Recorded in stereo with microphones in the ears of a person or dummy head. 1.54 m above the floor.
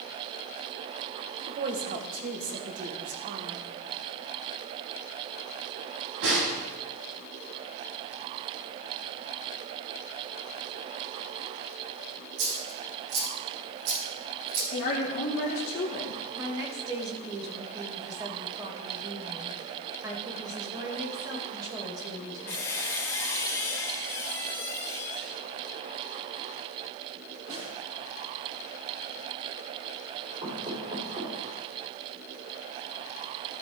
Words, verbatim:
The boys helped too, said the dean was fine. They are your own mother's children. My next day's meeting will be for seven o'clock in the evening. I think this is going to make self-control to the meeting.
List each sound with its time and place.
1.5 s a woman speaking: 45° right (ahead or behind), 1.3 m
6.2 s a snare drum: 75° right (ahead or behind), 4 m
12.4 s a dropped coin: 65° right (ahead or behind), 4 m
14.7 s a woman speaking: 60° left (ahead or behind), 1.9 m
16.4 s a woman speaking: 25° right (ahead or behind), 2.5 m
22.5 s a squeak: 10° left (ahead or behind), 0.6 m
27.5 s a snare drum: 40° right (ahead or behind), 3.5 m
30.4 s knocking: 45° right (ahead or behind), 4.5 m